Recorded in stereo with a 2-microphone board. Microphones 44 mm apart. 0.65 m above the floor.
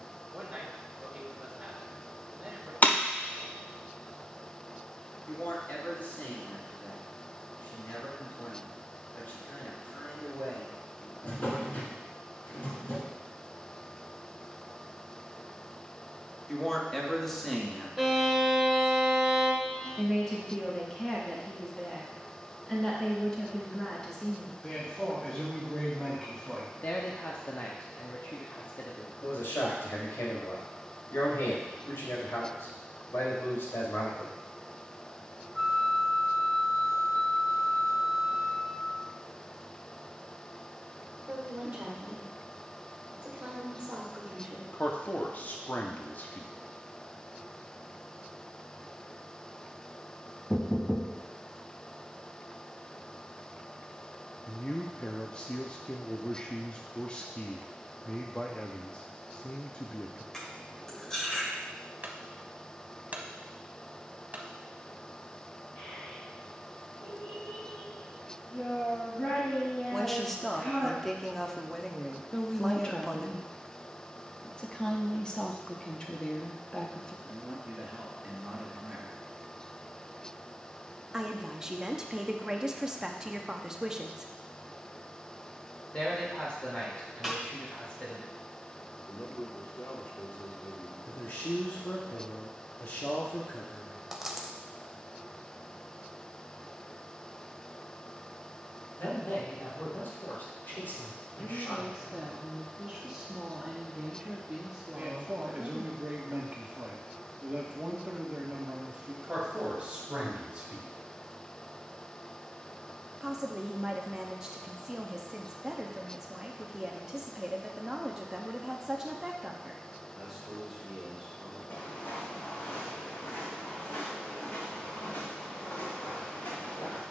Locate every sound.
0.3 s a man speaking: 20° right (ahead or behind), 1.9 m
2.8 s breaking glass: 40° left (ahead or behind), 0.8 m
5.3 s a man speaking: 50° left (ahead or behind), 2 m
11.2 s a drawer: 40° left (ahead or behind), 2 m
16.5 s a man speaking: 5° left (ahead or behind), 1.1 m
18.0 s a violin: 5° right (ahead or behind), 0.9 m
20.0 s a woman speaking: 15° left (ahead or behind), 1.2 m
24.6 s a man speaking: 15° left (ahead or behind), 3 m
26.8 s a man speaking: 45° left (ahead or behind), 0.7 m
29.2 s a man speaking: 75° left (ahead or behind), 3 m
35.5 s a flute: 5° left (ahead or behind), 0.6 m
41.3 s a woman speaking: 45° right (ahead or behind), 1.7 m
44.7 s a man speaking: 45° left (ahead or behind), 0.9 m
50.5 s knocking: 10° left (ahead or behind), 0.7 m
54.5 s a man speaking: 25° left (ahead or behind), 0.6 m
60.3 s cutlery clinking: 15° left (ahead or behind), 1.7 m
62.0 s a clunk: 40° right (ahead or behind), 0.9 m
65.8 s a child speaking: 35° left (ahead or behind), 3 m
69.9 s a woman speaking: 5° left (ahead or behind), 0.8 m
72.3 s a woman speaking: 20° left (ahead or behind), 0.9 m
77.2 s a man speaking: 30° right (ahead or behind), 1.5 m
81.1 s a woman speaking: 15° right (ahead or behind), 0.7 m
85.9 s a man speaking: 30° left (ahead or behind), 2 m
87.2 s a snare drum: centre (ahead or behind), 1.5 m
89.1 s a man speaking: 45° left (ahead or behind), 1.4 m
91.1 s a man speaking: 50° left (ahead or behind), 1.0 m
94.1 s a dropped coin: 10° right (ahead or behind), 0.8 m
99.0 s a man speaking: 60° left (ahead or behind), 3.5 m
101.4 s a woman speaking: 10° right (ahead or behind), 0.9 m
104.9 s a man speaking: 30° right (ahead or behind), 1.2 m
109.2 s a man speaking: 35° right (ahead or behind), 2 m
113.2 s a woman speaking: 15° right (ahead or behind), 0.6 m
120.1 s a man speaking: 5° right (ahead or behind), 1.8 m
121.7 s footsteps: 50° left (ahead or behind), 2 m; by 127.0 s 80° left, 4 m